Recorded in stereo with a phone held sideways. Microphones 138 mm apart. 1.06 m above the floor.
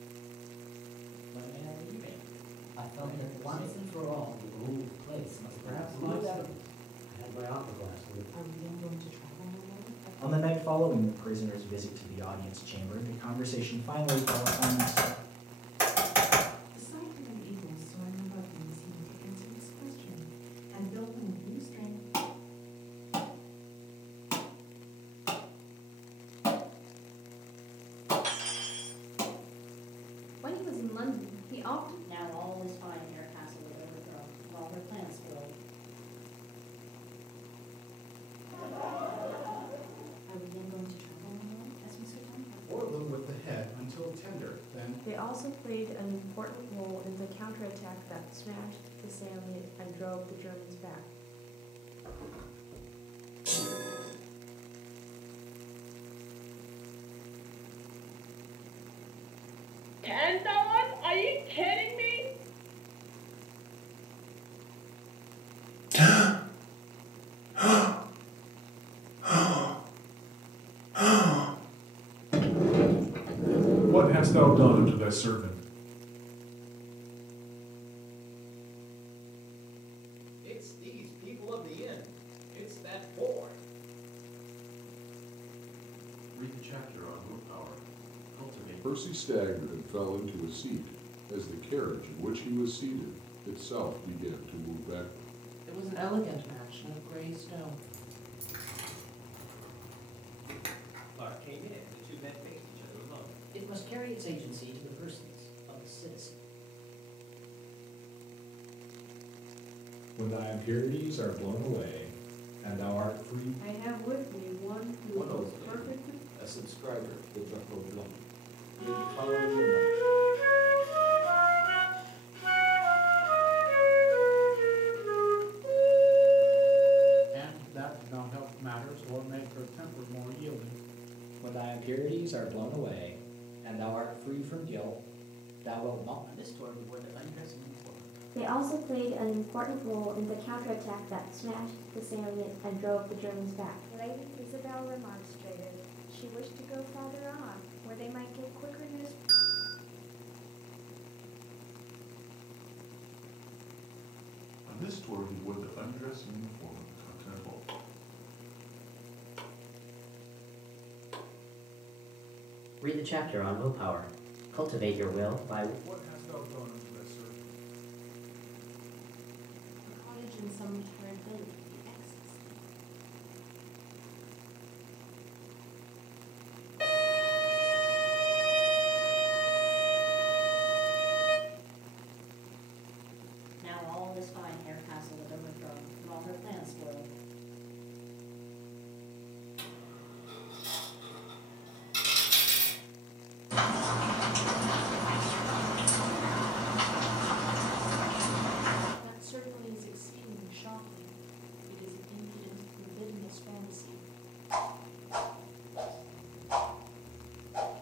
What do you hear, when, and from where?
1.3 s a man speaking: 65° left (ahead or behind), 1.4 m
2.8 s a man speaking: 50° left (ahead or behind), 0.9 m
5.5 s a man speaking: 50° right (ahead or behind), 1.1 m
8.3 s a woman speaking: 55° right (ahead or behind), 2.0 m
10.2 s a man speaking: 20° left (ahead or behind), 1.0 m
14.1 s typing on a keyboard: 15° right (ahead or behind), 1.3 m
16.7 s a woman speaking: 25° right (ahead or behind), 1.9 m
22.1 s an alarm: 20° left (ahead or behind), 1.4 m
28.2 s cutlery clinking: 65° right (ahead or behind), 0.9 m
30.4 s a woman speaking: 20° left (ahead or behind), 0.6 m
32.1 s a woman speaking: 40° right (ahead or behind), 1.8 m
38.5 s laughter: 30° right (ahead or behind), 1.4 m
40.3 s a woman speaking: 20° left (ahead or behind), 0.7 m
42.7 s a man speaking: 40° right (ahead or behind), 1.8 m
45.0 s a woman speaking: 25° left (ahead or behind), 0.6 m
52.0 s a thud: 15° right (ahead or behind), 0.6 m
53.5 s a chime: 10° right (ahead or behind), 1.8 m
60.0 s a shout: 10° right (ahead or behind), 0.6 m
65.9 s a gasp: 75° left (ahead or behind), 0.6 m
72.3 s a sliding door: 20° left (ahead or behind), 0.6 m
73.9 s a man speaking: 70° right (ahead or behind), 1.3 m
80.4 s a man speaking: 35° right (ahead or behind), 0.8 m
86.3 s a man speaking: 65° right (ahead or behind), 1.5 m
88.8 s a man speaking: 40° right (ahead or behind), 0.6 m
95.7 s a woman speaking: 5° right (ahead or behind), 0.8 m
97.8 s a dropped coin: 45° right (ahead or behind), 0.7 m
101.2 s a man speaking: 35° right (ahead or behind), 1.9 m
103.5 s a man speaking: 45° right (ahead or behind), 0.9 m
110.2 s a man speaking: 45° left (ahead or behind), 0.7 m
113.6 s a woman speaking: 40° left (ahead or behind), 0.8 m
115.1 s a man speaking: 30° right (ahead or behind), 1.1 m
118.8 s a flute: 45° right (ahead or behind), 2.0 m
125.6 s a flute: 60° right (ahead or behind), 1.5 m
127.3 s a man speaking: 25° right (ahead or behind), 1.6 m
131.4 s a man speaking: 45° right (ahead or behind), 0.7 m
136.2 s a man speaking: 30° right (ahead or behind), 0.7 m
138.3 s a woman speaking: 25° right (ahead or behind), 0.6 m
143.9 s a woman speaking: 10° left (ahead or behind), 0.6 m
149.3 s a bell: 15° left (ahead or behind), 1.1 m
154.7 s a man speaking: 25° left (ahead or behind), 0.9 m
157.7 s chopping: 5° left (ahead or behind), 1.1 m
162.8 s a man speaking: 50° right (ahead or behind), 1.5 m
165.8 s a man speaking: 40° right (ahead or behind), 0.9 m
169.8 s a woman speaking: 70° right (ahead or behind), 0.8 m
176.8 s a violin: 5° right (ahead or behind), 1.9 m
183.6 s a woman speaking: 5° left (ahead or behind), 1.5 m
189.6 s a dropped coin: 70° left (ahead or behind), 1.3 m
193.5 s frying: 30° right (ahead or behind), 1.6 m
199.0 s a woman speaking: 40° right (ahead or behind), 0.6 m
204.5 s a whoosh: 10° right (ahead or behind), 1.7 m